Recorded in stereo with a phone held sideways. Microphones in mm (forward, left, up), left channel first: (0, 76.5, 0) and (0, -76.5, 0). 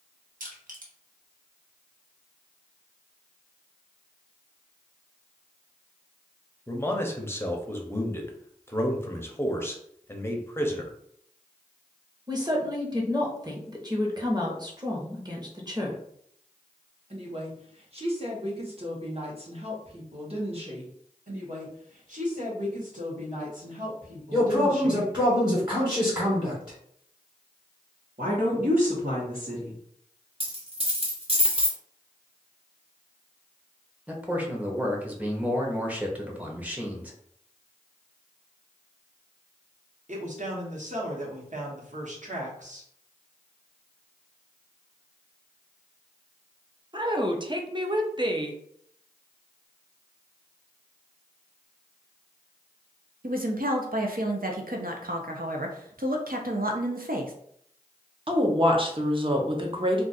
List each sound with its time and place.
0.4 s crushing: 70° right (ahead or behind), 0.9 m
6.7 s a man speaking: 15° left (ahead or behind), 0.6 m
12.3 s a woman speaking: 30° right (ahead or behind), 0.8 m
17.1 s a woman speaking: 40° right (ahead or behind), 1.0 m
21.3 s a woman speaking: 70° right (ahead or behind), 1.3 m
24.3 s a man speaking: 25° right (ahead or behind), 1.3 m
28.2 s a woman speaking: 80° right, 1.1 m
30.4 s a dropped coin: 40° right (ahead or behind), 0.9 m
34.1 s a man speaking: 10° right (ahead or behind), 0.8 m
40.1 s a man speaking: 60° right (ahead or behind), 1.0 m
46.9 s a woman speaking: 30° right (ahead or behind), 0.5 m
53.2 s a woman speaking: 80° right, 0.6 m
58.3 s a woman speaking: 35° right (ahead or behind), 0.7 m